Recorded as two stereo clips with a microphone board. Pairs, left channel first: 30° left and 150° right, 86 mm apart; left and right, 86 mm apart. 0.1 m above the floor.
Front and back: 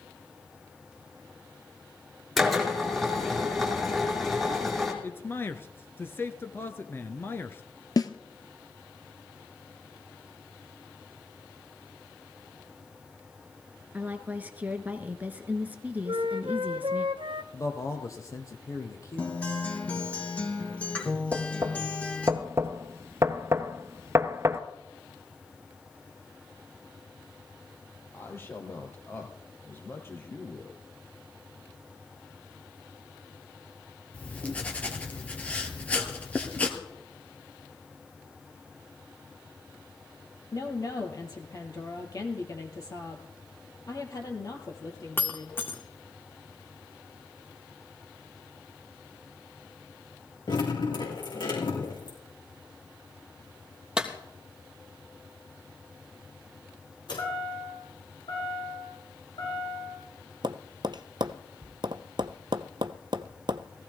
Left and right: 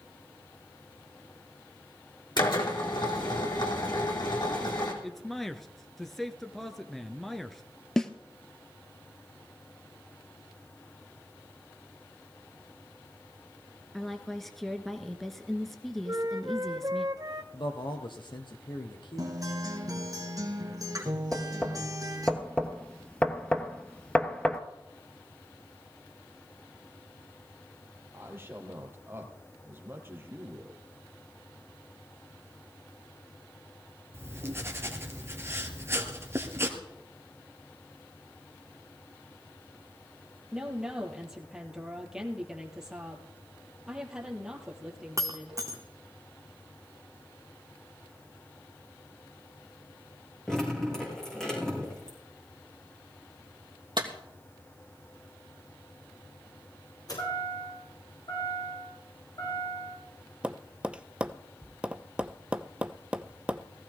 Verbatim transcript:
It's Myers, the safe deposit man, Myers. Are likewise cured by Apis in the speediest and easiest manner. Above all was a sense of hearing the cue. I shall mount up as much as you will. No, no, answered Pandora, again beginning to sob. I have had enough of lifting loaded.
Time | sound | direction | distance
2.4 | a drill | 120° left | 3.5 m
5.0 | a man speaking | 5° left | 1.2 m
8.0 | a snare drum | 10° left | 1.1 m
13.9 | a woman speaking | 175° left | 1.4 m
16.1 | a flute | 135° right | 1.1 m
17.5 | a man speaking | 75° left | 2.5 m
19.2 | a guitar | 45° right | 3 m
21.3 | knocking | 165° left | 1.2 m
28.1 | a man speaking | 30° right | 2.5 m
34.1 | writing | 40° right | 2 m
40.5 | a woman speaking | 10° right | 3.5 m
45.2 | breaking glass | 40° right | 1.4 m
50.5 | dripping | 10° left | 6 m
54.0 | a clap | 70° right | 3 m
57.1 | a chime | 50° left | 8 m
60.4 | tapping | 165° right | 0.7 m